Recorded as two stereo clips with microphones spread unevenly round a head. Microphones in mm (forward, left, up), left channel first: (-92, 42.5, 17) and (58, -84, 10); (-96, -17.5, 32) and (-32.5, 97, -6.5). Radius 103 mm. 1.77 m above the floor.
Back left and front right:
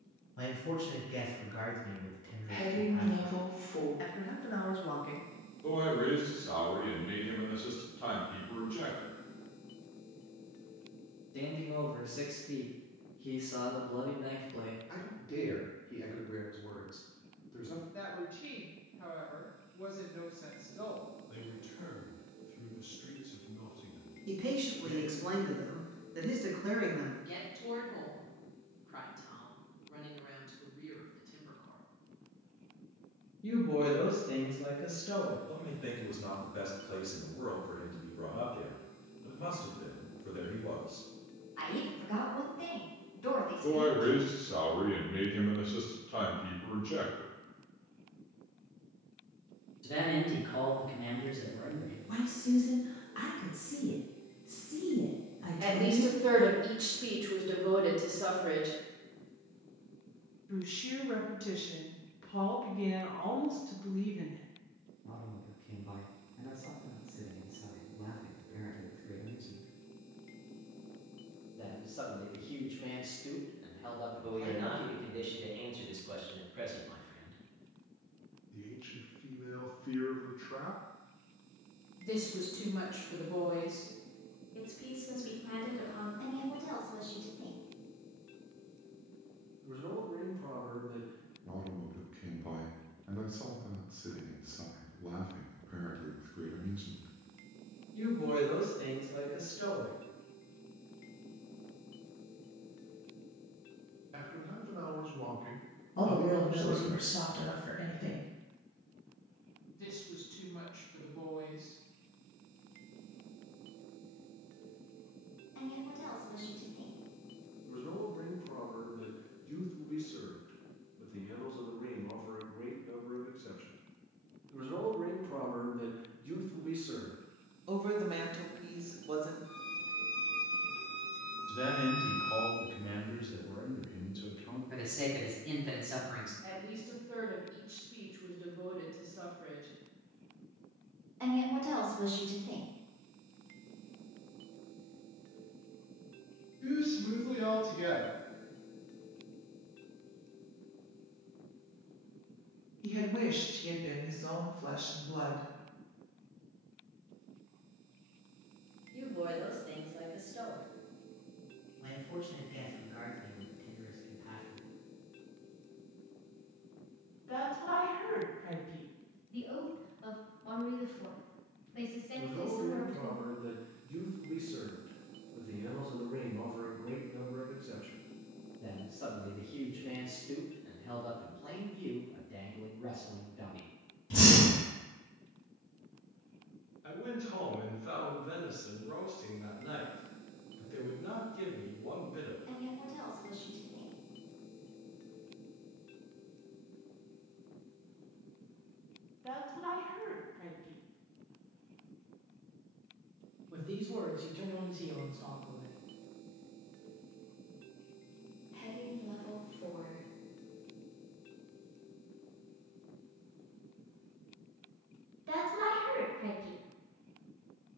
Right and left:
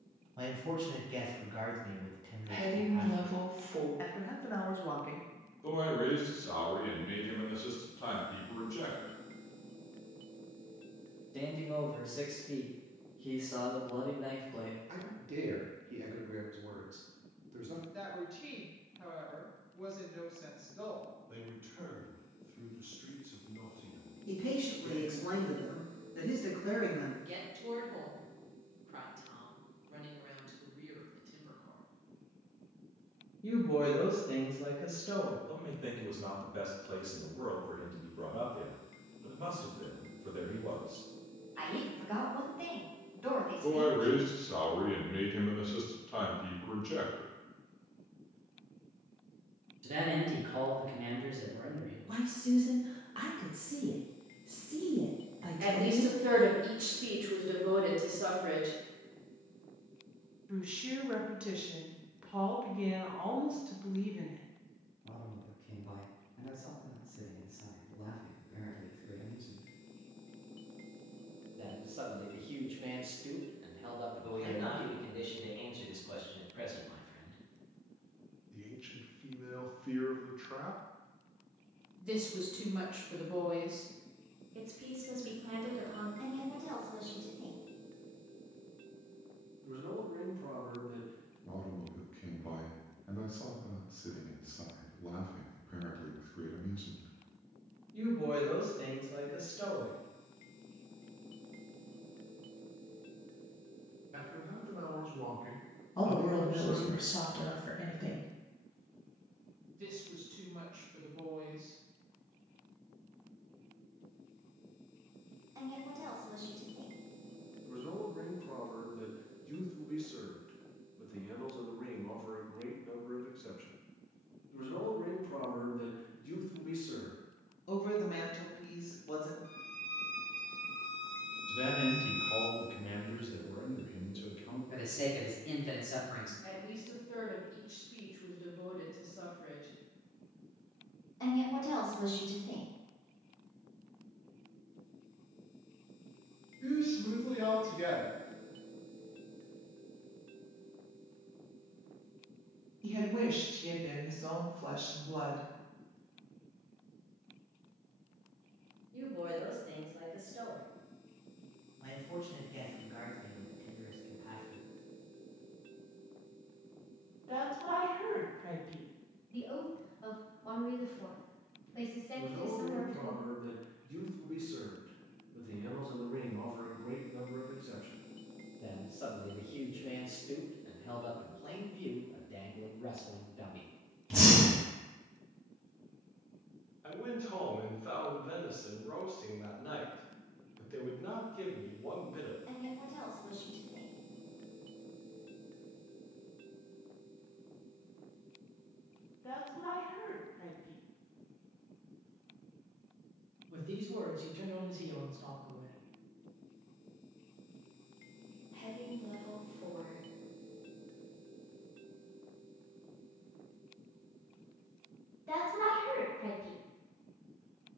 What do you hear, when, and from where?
0.4 s a man speaking: 120° left, 1.4 m
2.5 s a woman speaking: 105° left, 0.9 m
4.0 s a man speaking: 170° left, 0.8 m
5.6 s a man speaking: 145° right, 0.9 m
11.3 s a man speaking: 160° left, 0.6 m
14.9 s a man speaking: 80° left, 0.6 m
17.9 s a woman speaking: 165° right, 0.6 m
21.3 s a man speaking: 135° left, 1.1 m
24.3 s a man speaking: 70° right, 0.7 m
27.2 s a woman speaking: 80° left, 0.7 m
33.4 s a woman speaking: 170° right, 0.6 m
35.5 s a man speaking: 100° left, 0.9 m
41.6 s a woman speaking: 140° left, 1.3 m
43.6 s a man speaking: 160° left, 0.8 m
49.8 s a man speaking: 80° left, 0.6 m
52.1 s a woman speaking: 115° left, 1.3 m
55.6 s a woman speaking: 25° left, 0.5 m
60.5 s a woman speaking: 150° left, 0.8 m
65.0 s a man speaking: 160° right, 1.3 m
71.6 s a man speaking: 95° left, 0.6 m
74.2 s a man speaking: 75° right, 1.0 m
78.5 s a man speaking: 150° left, 0.8 m
82.0 s a woman speaking: 175° left, 0.6 m
84.5 s a woman speaking: 100° left, 0.7 m
86.2 s a woman speaking: 165° right, 0.6 m
89.6 s a man speaking: 25° left, 0.5 m
91.5 s a man speaking: 120° right, 0.6 m
97.9 s a woman speaking: 170° left, 1.3 m
104.1 s a man speaking: 15° left, 0.7 m
106.0 s a woman speaking: 175° right, 1.6 m
109.7 s a woman speaking: 70° left, 1.0 m
115.5 s a woman speaking: 130° left, 1.1 m
117.6 s a man speaking: 175° left, 0.8 m
124.5 s a man speaking: 120° right, 0.8 m
127.7 s a woman speaking: 100° right, 0.5 m
129.4 s a violin: 175° right, 0.8 m
131.5 s a man speaking: 155° right, 0.6 m
134.7 s a man speaking: 125° right, 1.0 m
136.4 s a woman speaking: 110° right, 0.6 m
141.2 s a woman speaking: 115° right, 0.8 m
146.6 s a woman speaking: 175° right, 1.5 m
152.8 s a woman speaking: 115° left, 1.0 m
158.9 s a woman speaking: 15° left, 0.7 m
161.8 s a man speaking: 175° right, 1.5 m
167.3 s a woman speaking: 115° left, 1.3 m
169.3 s a woman speaking: 175° right, 1.4 m
172.1 s a man speaking: 35° left, 0.7 m
178.6 s a man speaking: 155° right, 1.1 m
184.1 s breathing: 160° left, 1.3 m
186.8 s a man speaking: 165° left, 1.1 m
192.5 s a woman speaking: straight behind, 1.2 m
199.2 s a woman speaking: 135° right, 0.7 m
203.5 s a man speaking: 45° left, 0.6 m
208.5 s a woman speaking: 165° right, 1.1 m
215.3 s a woman speaking: 25° right, 0.6 m